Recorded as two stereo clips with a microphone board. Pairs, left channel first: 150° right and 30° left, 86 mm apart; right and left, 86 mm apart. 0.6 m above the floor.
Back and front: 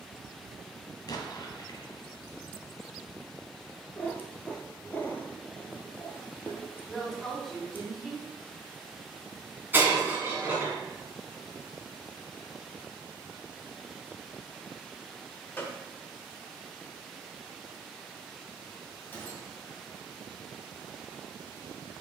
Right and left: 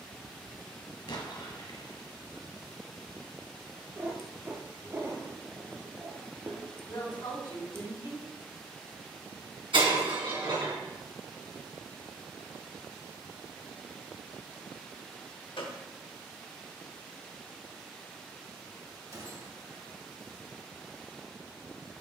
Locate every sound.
1.1 s an explosion: 115° right, 1.2 m
4.0 s a cat meowing: 145° left, 1.0 m
6.9 s a woman speaking: 65° right, 3.5 m
9.7 s breaking glass: 95° left, 2 m
15.6 s a gunshot: 85° right, 1.0 m
19.1 s a gunshot: 140° left, 1.5 m